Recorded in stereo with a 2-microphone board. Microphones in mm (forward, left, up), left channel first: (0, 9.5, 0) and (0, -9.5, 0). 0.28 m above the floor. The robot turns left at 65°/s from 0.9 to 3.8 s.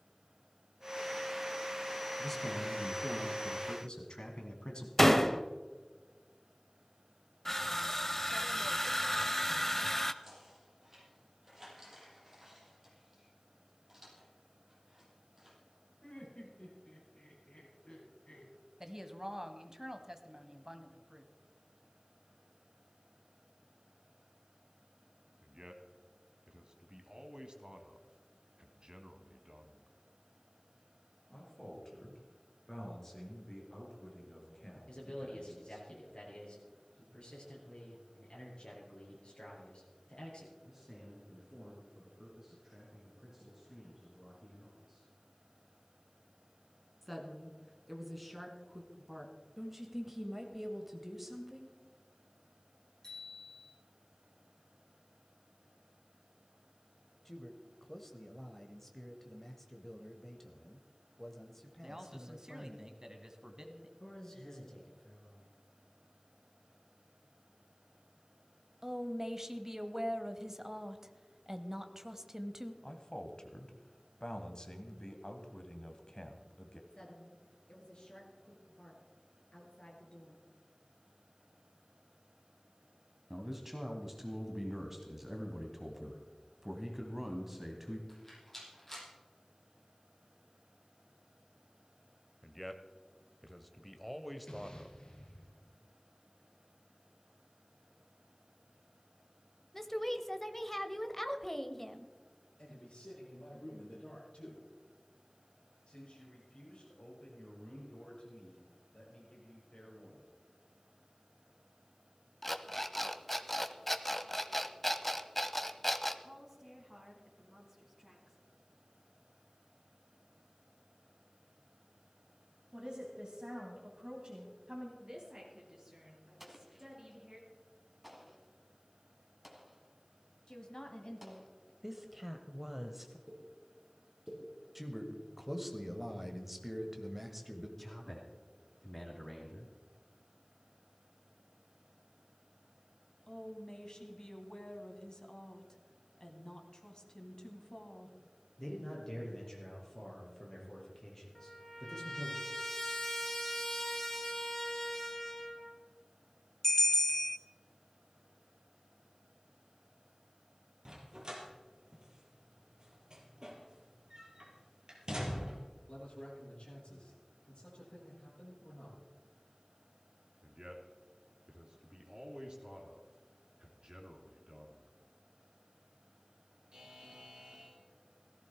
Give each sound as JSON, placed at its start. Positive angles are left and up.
{"t": 2.2, "sound": "a man speaking", "azimuth_deg": 175, "distance_m": 2.0}
{"t": 5.0, "sound": "a door slam", "side_deg": 15, "distance_m": 0.7}
{"t": 7.5, "sound": "crushing", "side_deg": 15, "distance_m": 0.6}
{"t": 10.2, "sound": "knocking", "side_deg": -20, "distance_m": 5.5}
{"t": 16.0, "sound": "laughter", "side_deg": 80, "distance_m": 8.0}
{"t": 18.8, "sound": "a woman speaking", "side_deg": -30, "distance_m": 1.4}
{"t": 25.4, "sound": "a man speaking", "side_deg": -55, "distance_m": 1.6}
{"t": 31.3, "sound": "a man speaking", "side_deg": 25, "distance_m": 5.0}
{"t": 34.9, "sound": "a man speaking", "side_deg": 70, "distance_m": 6.5}
{"t": 40.6, "sound": "a man speaking", "side_deg": -10, "distance_m": 4.0}
{"t": 47.0, "sound": "a woman speaking", "side_deg": 0, "distance_m": 2.5}
{"t": 49.6, "sound": "a woman speaking", "side_deg": -10, "distance_m": 1.5}
{"t": 53.0, "sound": "a bicycle bell", "side_deg": 30, "distance_m": 8.0}
{"t": 57.2, "sound": "a man speaking", "side_deg": 10, "distance_m": 1.2}
{"t": 61.8, "sound": "a man speaking", "side_deg": -40, "distance_m": 1.7}
{"t": 64.0, "sound": "a man speaking", "side_deg": 30, "distance_m": 3.5}
{"t": 68.8, "sound": "a woman speaking", "side_deg": -25, "distance_m": 1.1}
{"t": 72.8, "sound": "a man speaking", "side_deg": 45, "distance_m": 1.7}
{"t": 76.9, "sound": "a woman speaking", "side_deg": 55, "distance_m": 4.5}
{"t": 83.3, "sound": "a man speaking", "side_deg": -15, "distance_m": 1.7}
{"t": 88.1, "sound": "a rattle", "side_deg": 15, "distance_m": 7.0}
{"t": 92.4, "sound": "a man speaking", "side_deg": 0, "distance_m": 1.1}
{"t": 94.5, "sound": "an explosion", "side_deg": 65, "distance_m": 3.0}
{"t": 99.7, "sound": "a woman speaking", "side_deg": 15, "distance_m": 0.9}
{"t": 102.6, "sound": "a man speaking", "side_deg": 75, "distance_m": 9.0}
{"t": 105.9, "sound": "a man speaking", "side_deg": 75, "distance_m": 6.0}
{"t": 112.4, "sound": "an alarm clock", "side_deg": 5, "distance_m": 0.8}
{"t": 116.2, "sound": "a woman speaking", "side_deg": -15, "distance_m": 2.5}
{"t": 122.7, "sound": "a woman speaking", "side_deg": -50, "distance_m": 2.5}
{"t": 125.0, "sound": "a woman speaking", "side_deg": -30, "distance_m": 5.0}
{"t": 126.4, "sound": "an explosion", "side_deg": -15, "distance_m": 2.0}
{"t": 130.5, "sound": "a woman speaking", "side_deg": 45, "distance_m": 1.8}
{"t": 131.8, "sound": "a woman speaking", "side_deg": -10, "distance_m": 1.0}
{"t": 133.3, "sound": "a pop", "side_deg": -15, "distance_m": 8.0}
{"t": 134.8, "sound": "a man speaking", "side_deg": -10, "distance_m": 1.6}
{"t": 137.8, "sound": "a man speaking", "side_deg": 5, "distance_m": 3.0}
{"t": 143.3, "sound": "a woman speaking", "side_deg": 35, "distance_m": 2.5}
{"t": 148.6, "sound": "a man speaking", "side_deg": 30, "distance_m": 6.5}
{"t": 151.3, "sound": "a trumpet", "side_deg": 25, "distance_m": 3.0}
{"t": 156.6, "sound": "a bell", "side_deg": 30, "distance_m": 0.6}
{"t": 160.8, "sound": "a dog barking", "side_deg": -40, "distance_m": 3.0}
{"t": 165.9, "sound": "a man speaking", "side_deg": 80, "distance_m": 7.0}
{"t": 170.4, "sound": "a man speaking", "side_deg": -60, "distance_m": 3.0}
{"t": 176.7, "sound": "a buzzer", "side_deg": -40, "distance_m": 5.0}